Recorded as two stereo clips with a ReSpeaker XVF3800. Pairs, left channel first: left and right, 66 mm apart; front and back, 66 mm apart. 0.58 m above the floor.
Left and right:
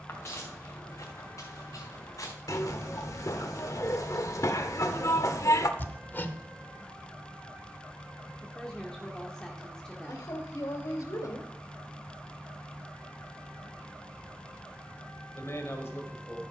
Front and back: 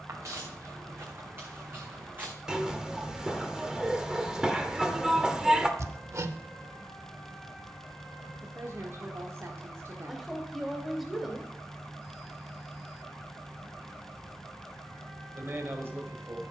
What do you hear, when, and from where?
0.1 s footsteps: 140° left, 3 m; by 2.3 s 115° left, 2.5 m
2.5 s a zipper: 100° left, 0.9 m
5.8 s hammering: 145° left, 0.7 m
8.4 s a woman speaking: 165° left, 1.4 m
10.1 s a woman speaking: 90° left, 2.5 m
15.3 s a man speaking: 130° left, 2 m